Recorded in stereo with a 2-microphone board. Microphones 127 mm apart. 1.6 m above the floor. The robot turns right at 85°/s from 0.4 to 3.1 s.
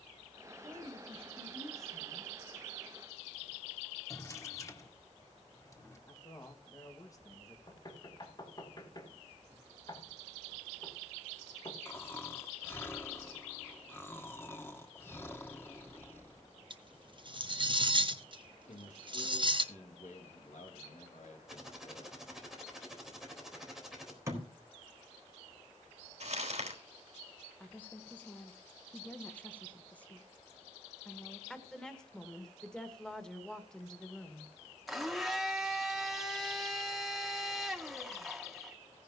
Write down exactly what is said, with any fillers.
After all, there are worse things at home. In the shrill, keen wailing, louder than ever I have heard before. Arthur squeezed his hands. He dared not trust himself to speak. Finally, at the next moment, the deaf lodger walked into the room.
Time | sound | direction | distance
0.6 | a woman speaking | 100° right | 6 m
4.1 | a drawer | 25° left (ahead or behind) | 1.4 m
6.1 | a man speaking | 25° left (ahead or behind) | 1.8 m
7.7 | knocking | 35° left (ahead or behind) | 2 m
11.8 | snoring | 20° left (ahead or behind) | 1.3 m
16.7 | cutlery clinking | 40° right (ahead or behind) | 1.0 m
18.6 | a man speaking | 70° left (ahead or behind) | 2.5 m
21.5 | typing on a keyboard | 5° right (ahead or behind) | 3.5 m
24.3 | a thud | 25° right (ahead or behind) | 3.5 m
26.2 | crumpling | 60° right (ahead or behind) | 4 m
27.6 | a woman speaking | 10° left (ahead or behind) | 1.3 m
31.5 | a woman speaking | 5° left (ahead or behind) | 1.6 m
34.9 | a blender | centre (ahead or behind) | 1.3 m